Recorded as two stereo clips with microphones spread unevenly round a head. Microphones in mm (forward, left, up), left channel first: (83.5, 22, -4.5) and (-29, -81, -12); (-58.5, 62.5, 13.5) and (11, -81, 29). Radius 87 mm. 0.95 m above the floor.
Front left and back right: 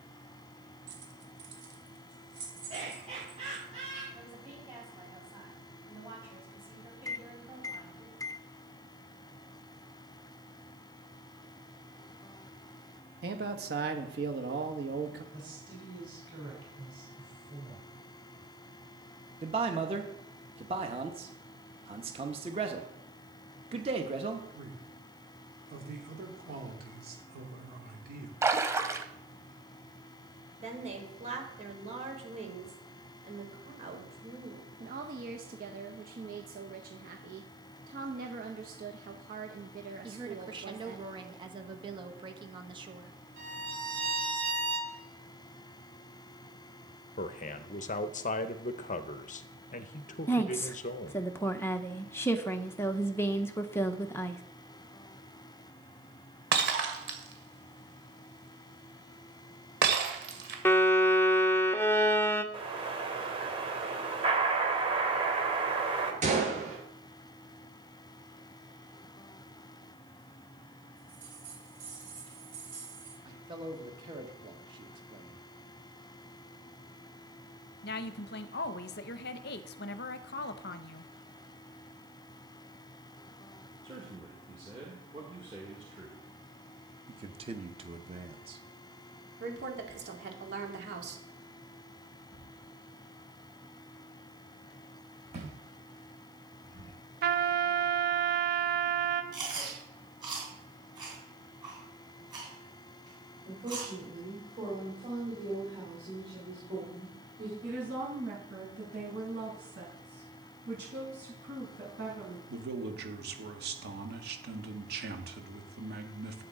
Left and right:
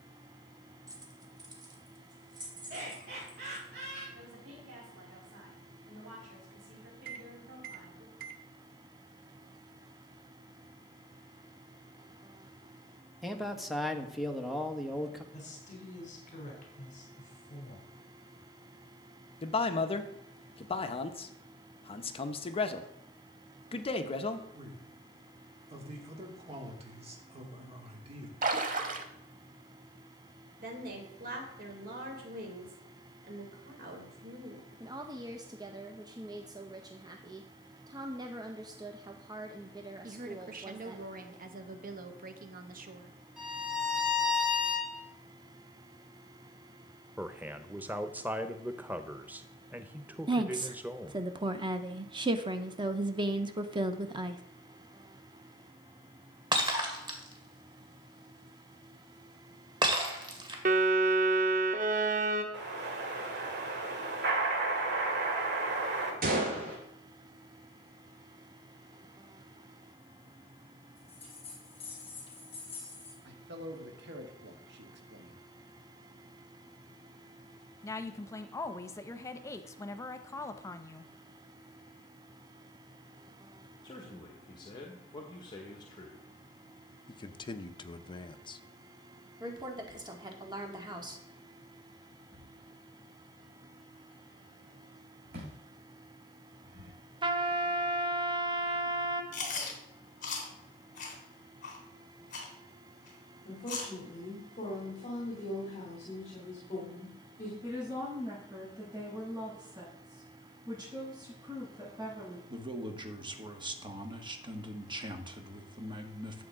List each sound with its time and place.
0.9 s keys jangling: 135° right, 1.4 m; by 3.6 s 125° right, 5 m
2.7 s laughter: 90° right, 3 m
4.1 s a woman speaking: 70° right, 5 m
7.0 s a microwave: 25° right, 0.5 m
13.2 s a man speaking: 155° right, 1.4 m
15.3 s a woman speaking: 155° left, 3 m
19.4 s a man speaking: 165° left, 0.9 m
24.5 s a man speaking: 120° right, 2.5 m
28.4 s a splash: 70° right, 1.0 m
30.6 s a woman speaking: 95° right, 3 m
34.8 s a woman speaking: 130° right, 0.9 m
40.0 s a woman speaking: 85° right, 1.3 m
43.4 s a violin: 150° right, 5 m
47.2 s a man speaking: 20° left, 0.7 m
50.3 s a woman speaking: 20° right, 0.6 m
56.5 s breaking glass: 125° right, 2 m
60.6 s a violin: 30° right, 0.7 m
62.5 s an explosion: 85° right, 2 m
66.2 s a gunshot: 95° right, 4 m
71.0 s a bell: 165° left, 3 m
73.2 s a man speaking: 80° right, 1.5 m
77.8 s a woman speaking: 45° left, 0.6 m
83.8 s a man speaking: 165° left, 1.4 m
87.1 s a man speaking: 170° left, 0.8 m
89.4 s a woman speaking: 130° right, 2 m
92.3 s a thud: 90° right, 4.5 m
97.2 s a trumpet: 125° right, 1.0 m
99.3 s chewing: 155° left, 3.5 m
103.5 s a woman speaking: 160° left, 3 m
107.6 s a woman speaking: 135° right, 6.5 m
112.5 s a man speaking: 125° right, 1.5 m